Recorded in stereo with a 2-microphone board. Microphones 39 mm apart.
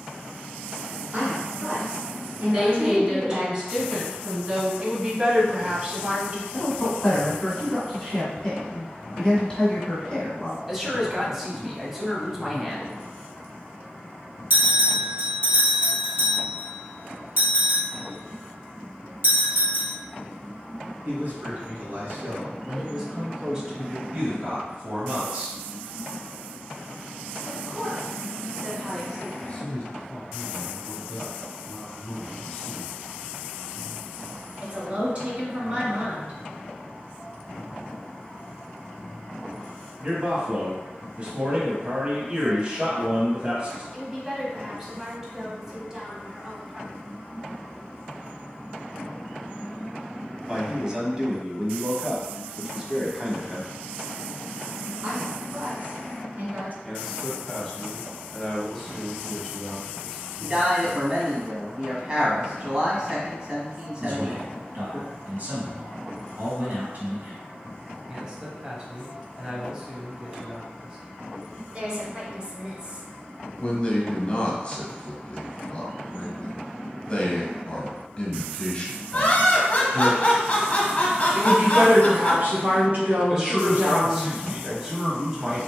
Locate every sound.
1.1 s a woman speaking: 30° right (ahead or behind), 2.0 m
2.5 s a woman speaking: 20° right (ahead or behind), 2.0 m
4.8 s a woman speaking: 25° right (ahead or behind), 1.1 m
6.5 s a man speaking: 20° left (ahead or behind), 1.6 m
10.7 s a man speaking: 10° right (ahead or behind), 1.0 m
14.5 s a bell: 60° right (ahead or behind), 2 m
21.1 s a man speaking: 50° right (ahead or behind), 2 m
22.6 s a man speaking: 20° right (ahead or behind), 1.0 m
24.1 s a man speaking: 35° right (ahead or behind), 1.7 m
27.4 s a woman speaking: centre (ahead or behind), 1.3 m
29.4 s a man speaking: 20° left (ahead or behind), 1.0 m
34.6 s a woman speaking: 40° right (ahead or behind), 1.7 m
40.0 s a man speaking: 25° right (ahead or behind), 1.1 m
43.9 s a woman speaking: 15° right (ahead or behind), 1.3 m
50.5 s a man speaking: 15° right (ahead or behind), 1.1 m
55.0 s a woman speaking: 55° right (ahead or behind), 1.8 m
56.8 s a man speaking: 5° left (ahead or behind), 1.3 m
60.4 s a man speaking: 20° right (ahead or behind), 1.3 m
64.0 s a man speaking: 45° right (ahead or behind), 1.9 m
68.1 s a man speaking: 20° right (ahead or behind), 1.0 m
71.7 s a woman speaking: 25° right (ahead or behind), 1.8 m
73.6 s a man speaking: 30° left (ahead or behind), 1.1 m
79.1 s laughter: 35° left (ahead or behind), 1.3 m
81.3 s a woman speaking: 50° right (ahead or behind), 1.6 m
83.3 s a man speaking: 15° right (ahead or behind), 1.0 m